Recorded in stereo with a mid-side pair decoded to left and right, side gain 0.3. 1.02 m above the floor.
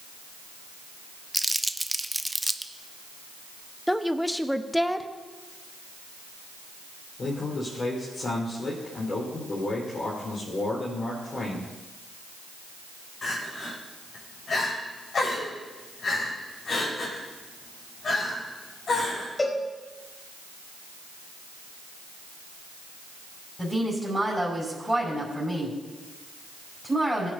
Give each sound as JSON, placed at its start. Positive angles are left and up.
{"t": 1.3, "sound": "crumpling", "azimuth_deg": -10, "distance_m": 0.8}
{"t": 3.9, "sound": "a woman speaking", "azimuth_deg": 5, "distance_m": 0.9}
{"t": 7.2, "sound": "a man speaking", "azimuth_deg": 60, "distance_m": 3.5}
{"t": 13.2, "sound": "crying", "azimuth_deg": 60, "distance_m": 5.5}
{"t": 19.4, "sound": "a cowbell", "azimuth_deg": 30, "distance_m": 4.0}
{"t": 23.6, "sound": "a woman speaking", "azimuth_deg": 5, "distance_m": 5.0}